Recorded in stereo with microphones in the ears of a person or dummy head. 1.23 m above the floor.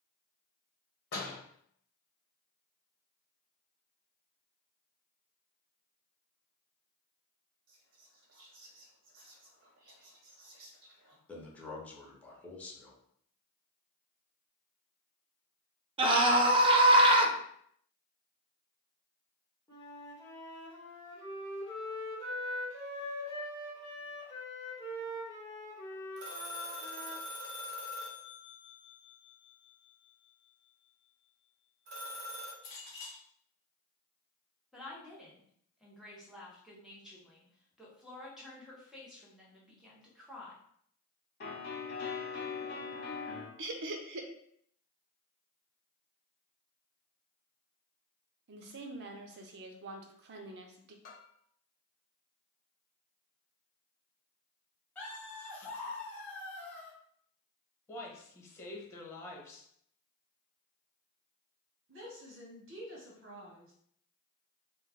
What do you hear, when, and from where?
1.1 s a door slam: 70° left (ahead or behind), 1.3 m
7.7 s whispering: 75° right (ahead or behind), 0.9 m
11.3 s a man speaking: 10° left (ahead or behind), 0.8 m
16.0 s a scream: 30° right (ahead or behind), 0.5 m
19.7 s a flute: 15° left (ahead or behind), 1.2 m
26.2 s a phone ringing: 65° right (ahead or behind), 0.9 m
32.6 s a clink: 45° left (ahead or behind), 1.1 m
34.7 s a woman speaking: centre (ahead or behind), 0.8 m
41.4 s a piano: 50° left (ahead or behind), 1.1 m
43.6 s laughter: 75° right (ahead or behind), 0.6 m
48.5 s a woman speaking: 60° right (ahead or behind), 0.5 m
51.0 s a bell: 45° left (ahead or behind), 0.9 m
55.0 s laughter: 5° left (ahead or behind), 0.7 m
57.9 s a woman speaking: 15° left (ahead or behind), 1.0 m
61.9 s a woman speaking: 65° right (ahead or behind), 1.1 m